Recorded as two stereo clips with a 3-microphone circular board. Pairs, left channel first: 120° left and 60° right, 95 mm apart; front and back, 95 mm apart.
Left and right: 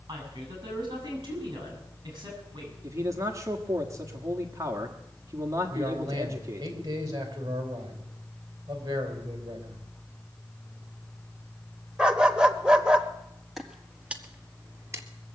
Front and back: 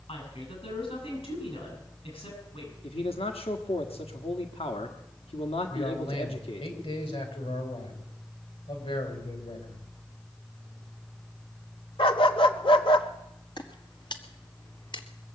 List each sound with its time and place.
0.1 s a woman speaking: 15° right, 7 m
2.8 s a man speaking: straight ahead, 1.4 m
5.7 s a man speaking: 10° right, 4 m
12.0 s a dog barking: 20° left, 1.1 m
13.6 s footsteps: 25° left, 1.5 m; by 15.0 s 15° right, 1.2 m